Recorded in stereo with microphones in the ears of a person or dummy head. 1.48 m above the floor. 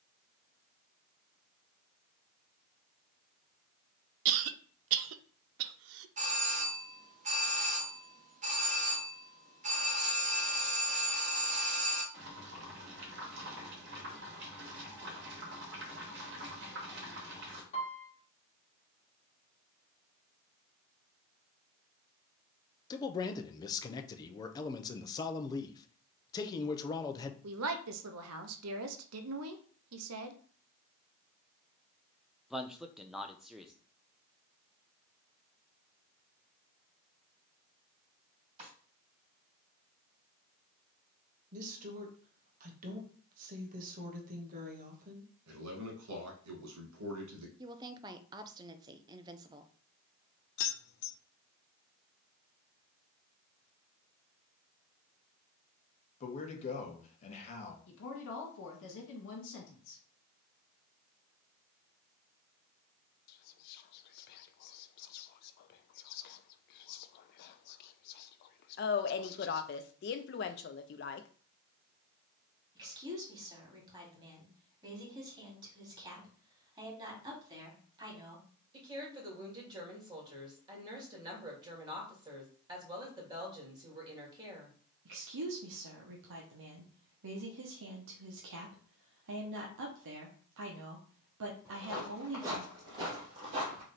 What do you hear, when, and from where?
4.2 s a cough: 75° right (ahead or behind), 0.5 m
6.2 s a doorbell: 25° right (ahead or behind), 0.8 m
12.1 s boiling: 60° right (ahead or behind), 2 m
17.7 s a piano: 40° left (ahead or behind), 1.5 m
22.9 s a man speaking: 25° left (ahead or behind), 0.7 m
27.4 s a woman speaking: 75° right (ahead or behind), 0.7 m
32.5 s a man speaking: centre (ahead or behind), 0.5 m
38.6 s a drawer: 35° right (ahead or behind), 2.5 m
41.5 s a woman speaking: 45° right (ahead or behind), 1.3 m
45.5 s a man speaking: 85° right, 1.7 m
47.6 s a woman speaking: 20° right (ahead or behind), 0.6 m
50.6 s keys jangling: 65° left (ahead or behind), 0.8 m
56.2 s a man speaking: 45° left (ahead or behind), 1.2 m
57.9 s a woman speaking: 75° left (ahead or behind), 1.5 m
63.3 s whispering: 60° left (ahead or behind), 0.6 m
68.8 s a woman speaking: 50° left (ahead or behind), 0.6 m
72.8 s a woman speaking: 20° right (ahead or behind), 2.5 m
78.7 s a woman speaking: 20° right (ahead or behind), 2 m
85.0 s a woman speaking: 80° right, 0.9 m
91.7 s footsteps: 15° right (ahead or behind), 2 m; by 93.9 s 45° right (ahead or behind), 2.5 m